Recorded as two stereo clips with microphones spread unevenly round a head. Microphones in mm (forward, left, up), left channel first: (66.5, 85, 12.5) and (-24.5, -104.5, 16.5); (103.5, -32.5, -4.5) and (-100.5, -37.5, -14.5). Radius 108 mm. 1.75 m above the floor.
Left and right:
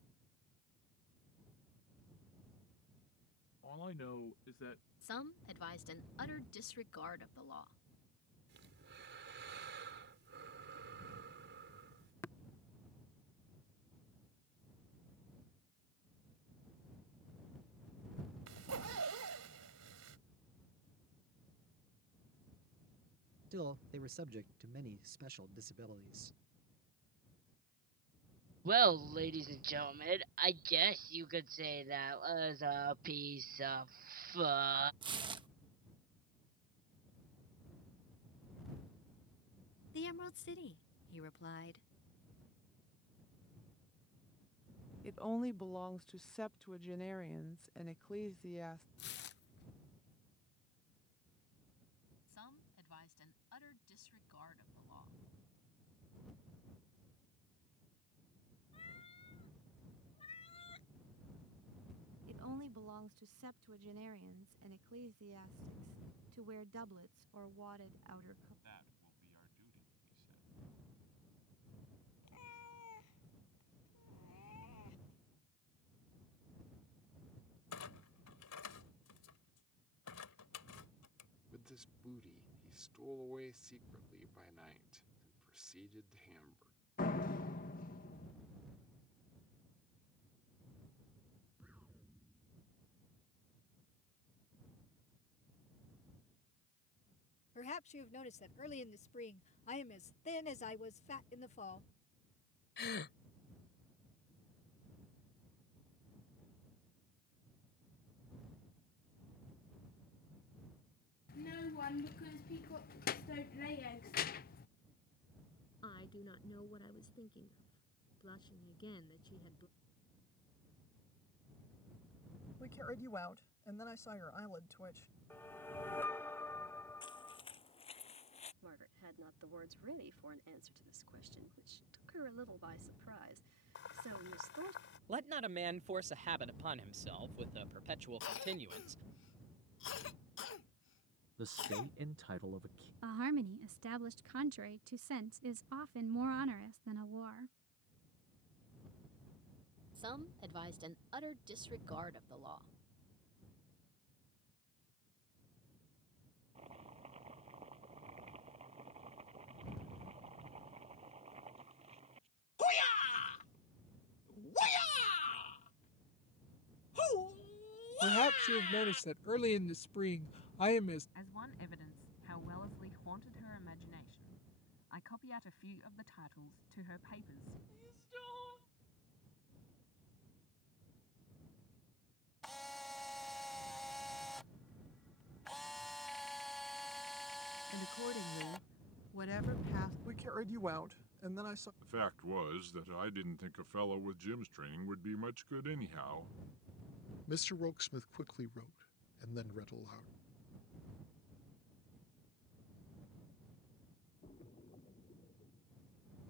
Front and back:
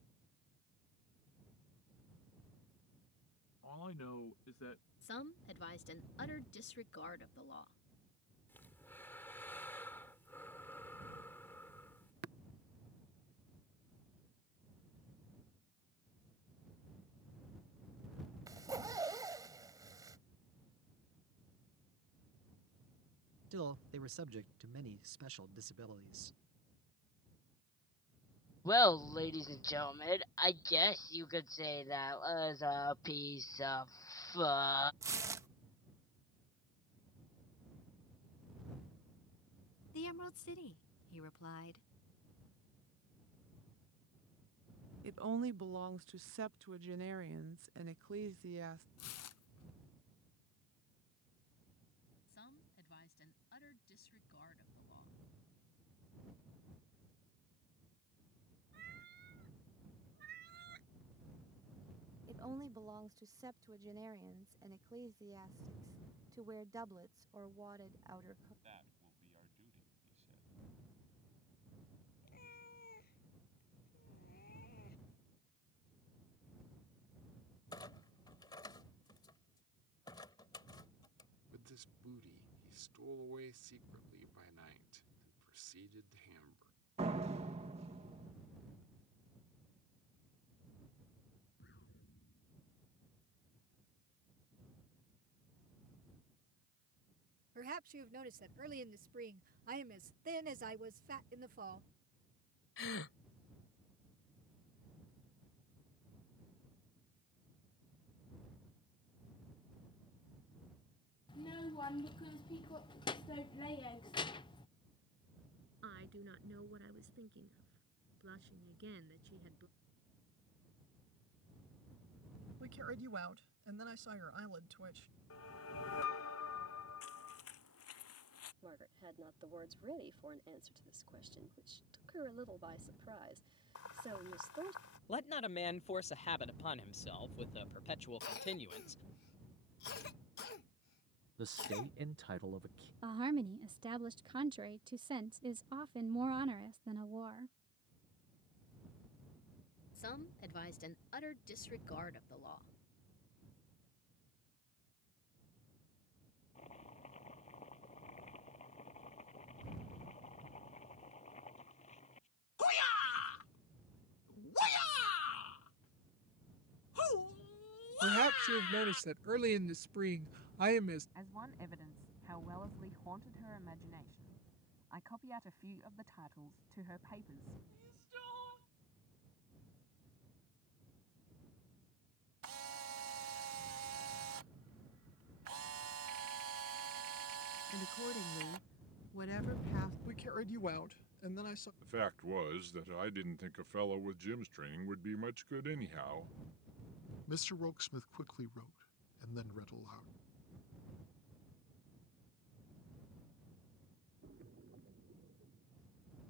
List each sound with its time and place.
3.6 s a man speaking: 20° left; by 4.8 s 35° left
5.0 s a woman speaking: 45° left
8.5 s breathing: 80° right
12.2 s tapping: 145° left
18.5 s a zipper: 105° right
23.5 s a man speaking: 165° right
28.6 s laughter: 70° right
35.0 s tearing paper: 120° right
39.9 s a woman speaking: 25° left
45.0 s a woman speaking: 155° left
49.0 s tearing paper: 25° left
52.3 s a woman speaking: 50° left
58.7 s a cat meowing: 130° left
62.3 s a woman speaking: 105° right
68.6 s a man speaking: 120° right
72.2 s a cat meowing: 50° left
77.7 s a clunk: 70° left
81.5 s a man speaking: 160° left
87.0 s a door slam: 120° left
91.6 s an explosion: 30° right
97.5 s a woman speaking: 125° left
102.8 s a gasp: 25° left
111.3 s a child speaking: 55° left
115.8 s a woman speaking: 135° left
122.6 s a woman speaking: 145° left
125.3 s a whoosh: 15° right
127.0 s footsteps: 5° right; by 128.5 s 5° left
128.6 s a woman speaking: 110° right
133.8 s boiling: 30° left
135.1 s a man speaking: 60° right
138.2 s a cough: 40° left
141.4 s a man speaking: 150° right
143.0 s a woman speaking: 110° right
149.9 s a woman speaking: 45° right
156.6 s chopping: 55° right
162.6 s a shout: 10° left
168.0 s a woman speaking: 130° left
171.2 s a woman speaking: 105° left
177.7 s crying: 155° left
182.4 s a camera shutter: 155° left
187.7 s a woman speaking: 35° left
190.1 s a woman speaking: 40° right
191.8 s a man speaking: 140° right
197.3 s a man speaking: 20° left
204.2 s a splash: 130° left